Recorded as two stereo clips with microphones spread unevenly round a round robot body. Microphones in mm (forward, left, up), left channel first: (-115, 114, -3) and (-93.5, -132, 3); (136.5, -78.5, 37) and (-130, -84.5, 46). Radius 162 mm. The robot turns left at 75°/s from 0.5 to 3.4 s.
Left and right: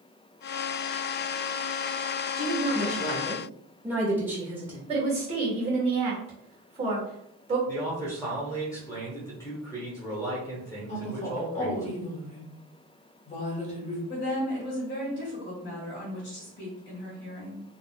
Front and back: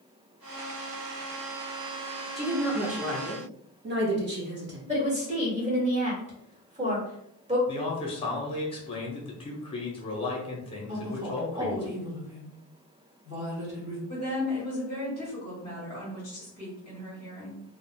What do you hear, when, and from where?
2.4 s a woman speaking: 85° right, 1.2 m; by 4.8 s 165° right, 1.2 m
4.9 s a woman speaking: 130° right, 1.6 m
7.7 s a man speaking: 35° left, 0.8 m
10.9 s a woman speaking: 130° left, 1.3 m
14.1 s a woman speaking: 65° left, 1.4 m